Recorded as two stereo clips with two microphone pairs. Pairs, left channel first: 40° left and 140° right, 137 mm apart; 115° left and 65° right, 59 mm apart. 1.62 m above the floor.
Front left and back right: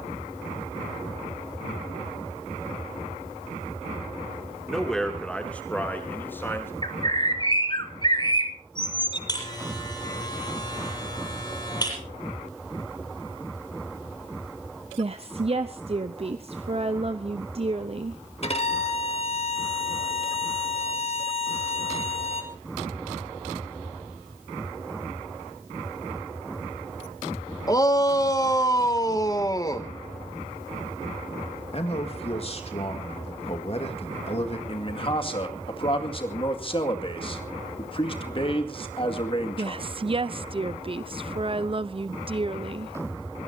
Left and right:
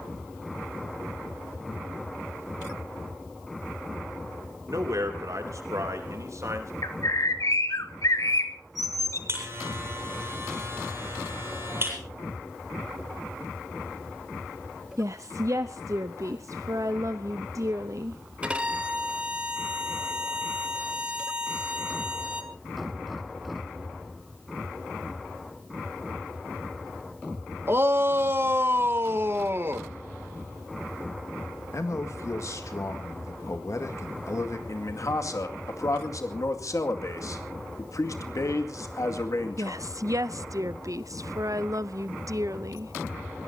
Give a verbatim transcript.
Nowhere could I descry any signs of Yes, yes, dear beast, for I love you dearly. Oh! Emo feels strong, the poetic and elevated. In Minhasa, a province of North Celebes, the priest bathes as a rain. Yes, yes, dear beast, for I love you dearly.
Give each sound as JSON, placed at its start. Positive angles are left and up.
{"t": 4.7, "sound": "a man speaking", "azimuth_deg": -50, "distance_m": 2.5}
{"t": 6.8, "sound": "a bird", "azimuth_deg": 95, "distance_m": 1.7}
{"t": 9.3, "sound": "a buzzer", "azimuth_deg": -20, "distance_m": 8.5}
{"t": 15.0, "sound": "a woman speaking", "azimuth_deg": -95, "distance_m": 0.8}
{"t": 18.4, "sound": "a violin", "azimuth_deg": 5, "distance_m": 1.8}
{"t": 27.7, "sound": "a shout", "azimuth_deg": -20, "distance_m": 1.3}
{"t": 31.7, "sound": "a man speaking", "azimuth_deg": 80, "distance_m": 2.5}
{"t": 34.7, "sound": "a man speaking", "azimuth_deg": 90, "distance_m": 2.0}
{"t": 39.6, "sound": "a woman speaking", "azimuth_deg": -90, "distance_m": 0.7}